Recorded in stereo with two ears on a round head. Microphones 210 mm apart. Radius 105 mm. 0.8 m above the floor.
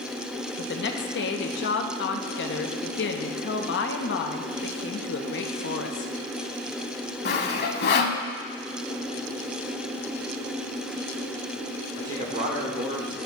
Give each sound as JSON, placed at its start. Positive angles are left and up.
{"t": 0.6, "sound": "a woman speaking", "side_deg": 50, "distance_m": 0.7}
{"t": 7.2, "sound": "sawing", "side_deg": 45, "distance_m": 0.8}
{"t": 12.0, "sound": "a man speaking", "side_deg": -30, "distance_m": 1.7}